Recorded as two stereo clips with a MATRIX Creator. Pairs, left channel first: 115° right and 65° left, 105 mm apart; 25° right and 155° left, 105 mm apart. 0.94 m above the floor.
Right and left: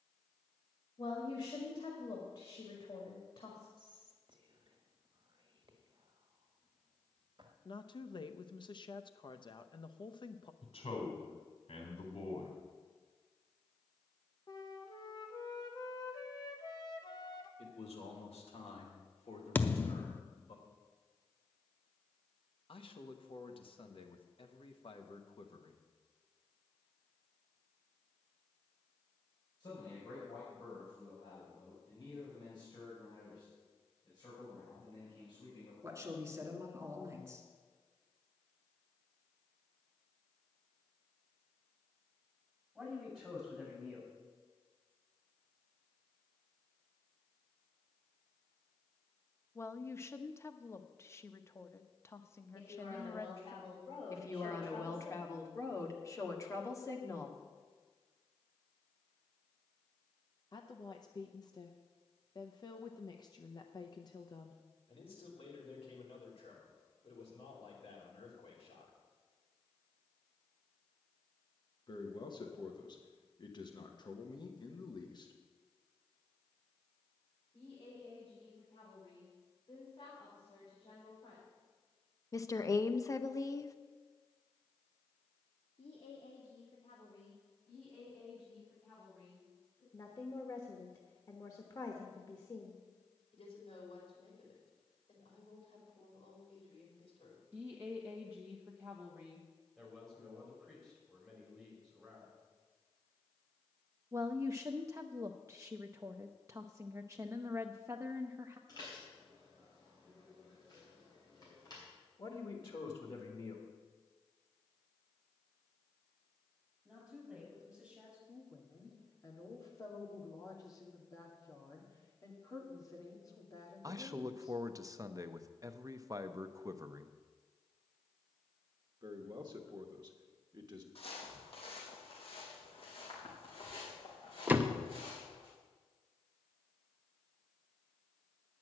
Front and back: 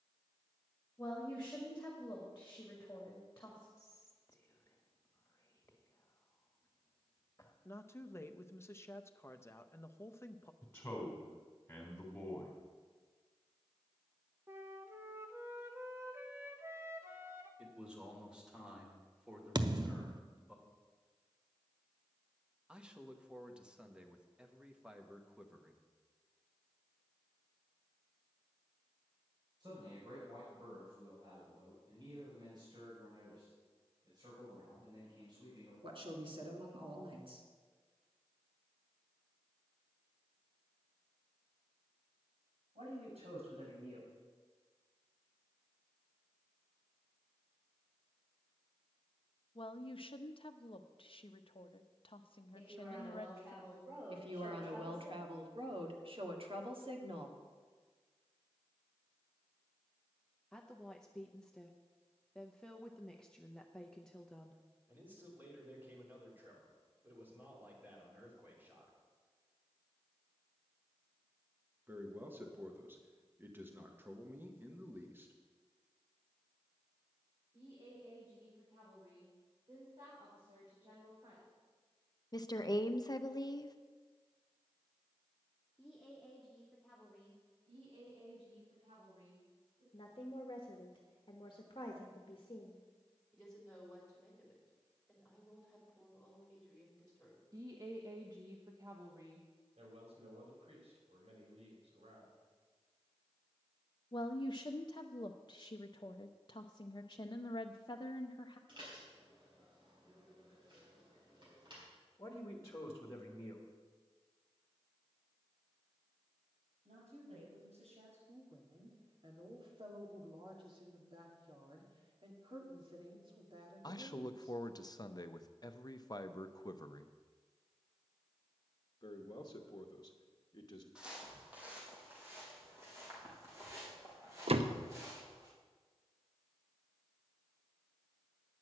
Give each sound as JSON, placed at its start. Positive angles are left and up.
{"t": 1.0, "sound": "a woman speaking", "azimuth_deg": -85, "distance_m": 2.0}
{"t": 3.8, "sound": "whispering", "azimuth_deg": 35, "distance_m": 1.5}
{"t": 7.7, "sound": "a woman speaking", "azimuth_deg": -85, "distance_m": 0.6}
{"t": 10.6, "sound": "a man speaking", "azimuth_deg": -95, "distance_m": 3.5}
{"t": 14.5, "sound": "a flute", "azimuth_deg": -145, "distance_m": 1.0}
{"t": 17.6, "sound": "a man speaking", "azimuth_deg": -120, "distance_m": 2.5}
{"t": 19.6, "sound": "a thud", "azimuth_deg": 180, "distance_m": 0.5}
{"t": 22.7, "sound": "a man speaking", "azimuth_deg": -125, "distance_m": 1.1}
{"t": 29.6, "sound": "a man speaking", "azimuth_deg": -155, "distance_m": 5.5}
{"t": 35.8, "sound": "a woman speaking", "azimuth_deg": 130, "distance_m": 2.5}
{"t": 42.8, "sound": "a man speaking", "azimuth_deg": 160, "distance_m": 6.0}
{"t": 49.5, "sound": "a woman speaking", "azimuth_deg": -50, "distance_m": 0.7}
{"t": 52.5, "sound": "a woman speaking", "azimuth_deg": -145, "distance_m": 4.0}
{"t": 54.1, "sound": "a woman speaking", "azimuth_deg": -170, "distance_m": 1.5}
{"t": 60.5, "sound": "a woman speaking", "azimuth_deg": -105, "distance_m": 0.6}
{"t": 64.9, "sound": "a man speaking", "azimuth_deg": -130, "distance_m": 3.5}
{"t": 71.9, "sound": "a man speaking", "azimuth_deg": -140, "distance_m": 1.2}
{"t": 77.5, "sound": "a woman speaking", "azimuth_deg": -155, "distance_m": 4.0}
{"t": 82.3, "sound": "a woman speaking", "azimuth_deg": -65, "distance_m": 0.7}
{"t": 85.8, "sound": "a woman speaking", "azimuth_deg": -110, "distance_m": 2.0}
{"t": 87.7, "sound": "a woman speaking", "azimuth_deg": 165, "distance_m": 6.0}
{"t": 89.9, "sound": "a woman speaking", "azimuth_deg": -60, "distance_m": 1.1}
{"t": 93.3, "sound": "a woman speaking", "azimuth_deg": -105, "distance_m": 4.5}
{"t": 97.5, "sound": "a woman speaking", "azimuth_deg": 130, "distance_m": 1.1}
{"t": 99.8, "sound": "a man speaking", "azimuth_deg": 160, "distance_m": 4.0}
{"t": 104.1, "sound": "a woman speaking", "azimuth_deg": 15, "distance_m": 0.5}
{"t": 108.7, "sound": "dishes clattering", "azimuth_deg": -165, "distance_m": 4.5}
{"t": 112.2, "sound": "a man speaking", "azimuth_deg": -80, "distance_m": 1.5}
{"t": 116.8, "sound": "a woman speaking", "azimuth_deg": 150, "distance_m": 6.0}
{"t": 118.3, "sound": "a woman speaking", "azimuth_deg": -170, "distance_m": 2.0}
{"t": 123.8, "sound": "a man speaking", "azimuth_deg": 20, "distance_m": 0.6}
{"t": 129.0, "sound": "a man speaking", "azimuth_deg": 25, "distance_m": 1.0}
{"t": 130.9, "sound": "footsteps", "azimuth_deg": -120, "distance_m": 2.5}
{"t": 134.5, "sound": "a door slam", "azimuth_deg": 140, "distance_m": 0.7}